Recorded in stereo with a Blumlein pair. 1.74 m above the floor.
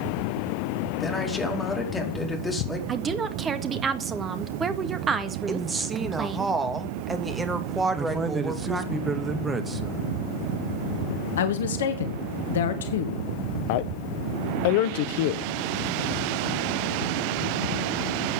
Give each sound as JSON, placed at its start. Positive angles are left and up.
{"t": 1.0, "sound": "a man speaking", "azimuth_deg": 10, "distance_m": 4.5}
{"t": 2.9, "sound": "a woman speaking", "azimuth_deg": -20, "distance_m": 2.0}
{"t": 5.5, "sound": "a woman speaking", "azimuth_deg": -10, "distance_m": 2.5}
{"t": 7.9, "sound": "a man speaking", "azimuth_deg": -15, "distance_m": 2.0}
{"t": 11.4, "sound": "a woman speaking", "azimuth_deg": 60, "distance_m": 1.6}
{"t": 13.7, "sound": "a man speaking", "azimuth_deg": 50, "distance_m": 1.4}